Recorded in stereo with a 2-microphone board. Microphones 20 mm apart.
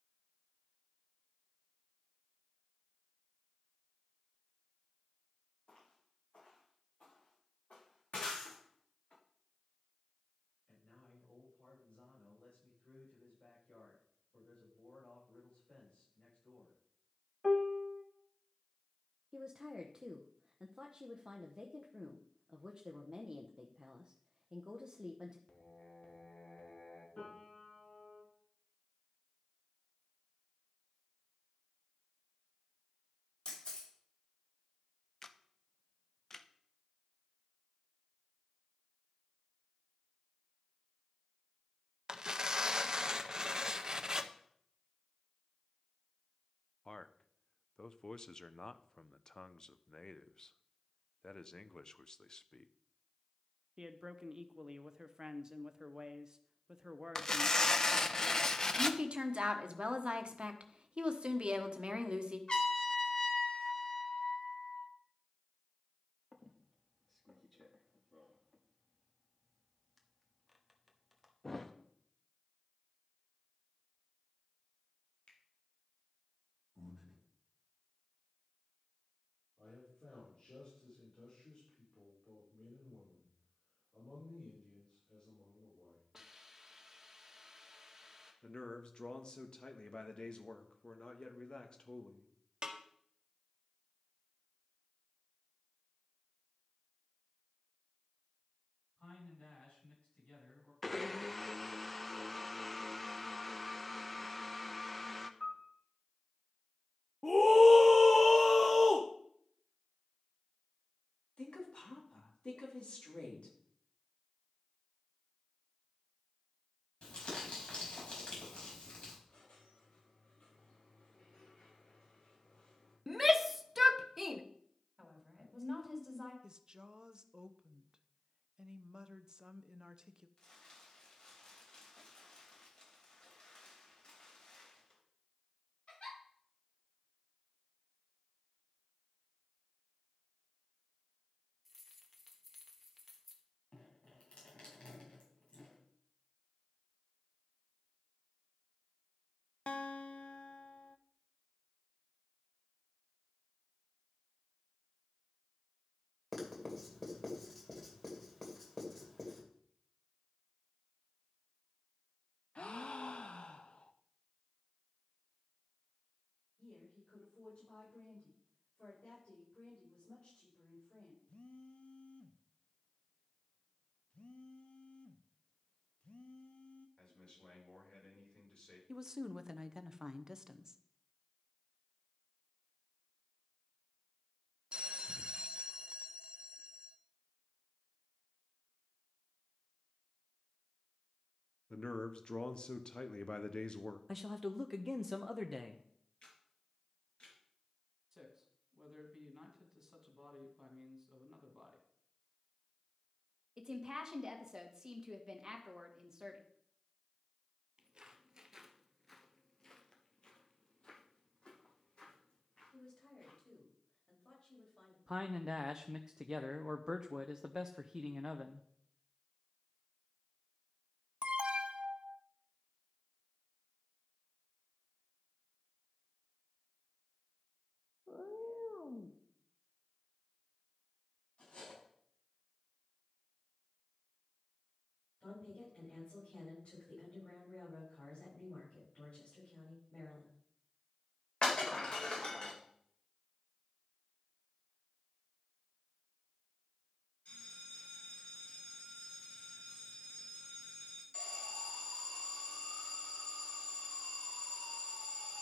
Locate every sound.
5.7 s footsteps: 70° left (ahead or behind), 4 m; by 9.1 s 80° left, 8.5 m
8.1 s breaking glass: 75° left (ahead or behind), 6 m
10.7 s a man speaking: 70° left (ahead or behind), 6.5 m
17.4 s a piano: 10° right (ahead or behind), 1.5 m
19.3 s a woman speaking: 30° right (ahead or behind), 0.8 m
25.5 s singing: 65° left (ahead or behind), 1.5 m
27.2 s a piano: 80° left, 7 m
33.5 s a camera shutter: 50° left (ahead or behind), 4 m
35.2 s a camera shutter: 25° left (ahead or behind), 0.6 m
42.1 s tearing paper: 30° right (ahead or behind), 0.7 m
46.9 s a man speaking: 35° left (ahead or behind), 0.5 m
53.8 s a man speaking: 35° right (ahead or behind), 0.6 m
57.1 s tearing paper: 30° left (ahead or behind), 0.7 m
58.8 s a woman speaking: 65° right (ahead or behind), 1.1 m
62.5 s a trumpet: 50° left (ahead or behind), 1.9 m
66.3 s a squeak: 5° left (ahead or behind), 1.4 m
71.4 s a thud: 15° left (ahead or behind), 0.9 m
75.3 s a finger snap: 65° left (ahead or behind), 1.9 m
76.8 s breathing: 5° right (ahead or behind), 2.5 m
79.6 s a man speaking: 60° left (ahead or behind), 4.5 m
86.1 s a hiss: 20° right (ahead or behind), 2 m
88.4 s a man speaking: 50° left (ahead or behind), 1.4 m
92.6 s a snare drum: 45° right (ahead or behind), 1.7 m
99.0 s a man speaking: 80° left, 7 m
100.8 s a blender: 10° left (ahead or behind), 0.7 m
105.4 s a piano: 40° left (ahead or behind), 1.6 m
107.2 s a scream: 15° left (ahead or behind), 1.0 m
111.4 s a woman speaking: 70° left (ahead or behind), 3 m
117.0 s crumpling: 70° left (ahead or behind), 4 m
119.3 s a squeak: 70° left (ahead or behind), 4.5 m
123.1 s a shout: 10° right (ahead or behind), 0.8 m
125.0 s a woman speaking: 5° right (ahead or behind), 3 m
126.4 s a woman speaking: 40° right (ahead or behind), 0.7 m
130.4 s crumpling: 50° left (ahead or behind), 3.5 m
135.9 s a giggle: 80° left, 4.5 m
141.7 s keys jangling: centre (ahead or behind), 1.6 m
143.7 s dripping: 80° left, 4.5 m
149.7 s a guitar: 65° left (ahead or behind), 0.6 m
156.3 s writing: 10° left (ahead or behind), 2.5 m
162.6 s a gasp: 65° left (ahead or behind), 0.7 m
166.6 s a woman speaking: 80° left, 6.5 m
171.3 s a phone buzzing: 80° left, 0.7 m
177.0 s a man speaking: 60° left (ahead or behind), 4.5 m
178.9 s a woman speaking: 30° right (ahead or behind), 0.8 m
184.7 s a bell: 55° right (ahead or behind), 0.7 m
191.7 s a man speaking: 50° left (ahead or behind), 0.7 m
194.1 s a man speaking: centre (ahead or behind), 0.6 m
196.2 s a camera shutter: 65° left (ahead or behind), 4 m
198.1 s a man speaking: 25° right (ahead or behind), 2.5 m
203.6 s a woman speaking: 30° right (ahead or behind), 1.9 m
207.8 s footsteps: 45° right (ahead or behind), 2.0 m; by 213.4 s 70° left (ahead or behind), 6 m
212.7 s a woman speaking: 40° left (ahead or behind), 3.5 m
215.1 s a man speaking: 30° right (ahead or behind), 0.6 m
221.2 s an alarm: 75° right (ahead or behind), 0.6 m
228.1 s a cat meowing: 35° left (ahead or behind), 0.8 m
231.4 s cutlery clinking: 85° left, 6.5 m
235.2 s a woman speaking: 85° left, 7.5 m
241.4 s breaking glass: 55° left (ahead or behind), 4 m
247.2 s a bell: 80° left, 7 m
251.1 s an alarm: 55° left (ahead or behind), 3 m